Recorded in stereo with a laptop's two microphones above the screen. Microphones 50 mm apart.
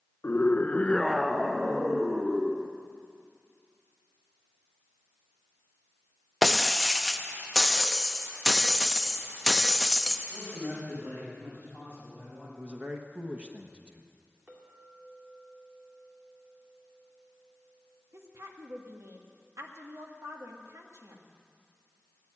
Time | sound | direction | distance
0.2 | a scream | 45° left (ahead or behind) | 0.7 m
6.4 | breaking glass | centre (ahead or behind) | 0.5 m
10.3 | a man speaking | 40° right (ahead or behind) | 7 m
12.6 | a man speaking | 25° right (ahead or behind) | 1.2 m
14.5 | a clink | 40° right (ahead or behind) | 2 m
18.1 | a woman speaking | 70° right (ahead or behind) | 1.8 m